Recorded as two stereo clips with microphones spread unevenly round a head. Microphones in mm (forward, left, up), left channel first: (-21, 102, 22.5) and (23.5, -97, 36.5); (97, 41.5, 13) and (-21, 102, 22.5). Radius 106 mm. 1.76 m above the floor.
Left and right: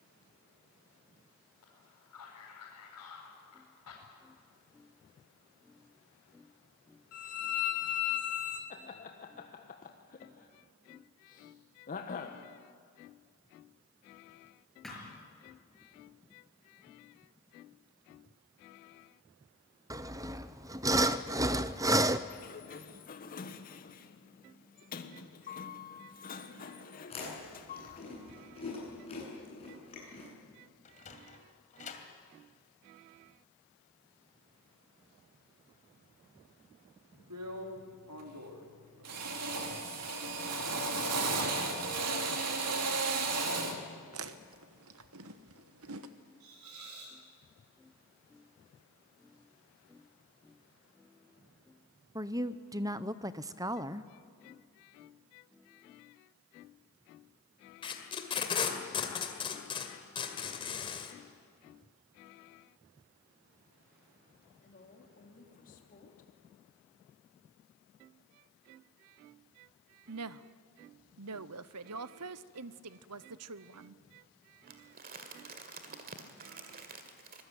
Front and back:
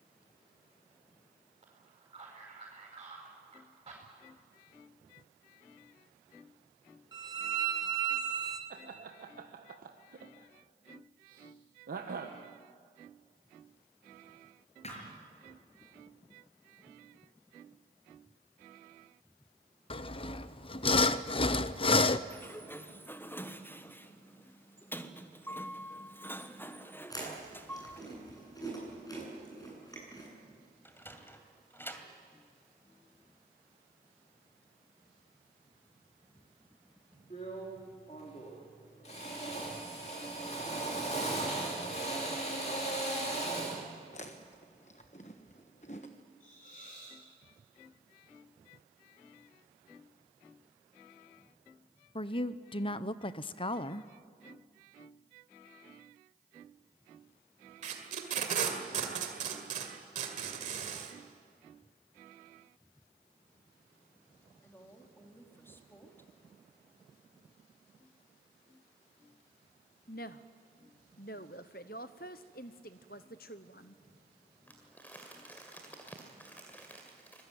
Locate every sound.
1.6 s a man speaking: 105° left, 5.5 m
7.1 s a violin: 105° left, 2 m
8.7 s laughter: 160° left, 1.3 m
14.8 s a thud: 15° left, 5.5 m
19.9 s sawing: 20° right, 0.5 m
22.3 s a sliding door: 50° left, 1.5 m
27.1 s chewing: 35° left, 9 m
30.9 s a sliding door: 50° left, 2.5 m
37.3 s a drill: 95° right, 2.5 m
44.1 s chewing: 85° right, 1.1 m
46.4 s a hiss: 85° right, 5.5 m
52.1 s a woman speaking: 25° right, 0.6 m
57.8 s tape being pulled: 170° left, 2 m
64.6 s a woman speaking: 50° left, 3.5 m
70.1 s a woman speaking: 70° right, 0.7 m
74.7 s crumpling: 110° right, 2.0 m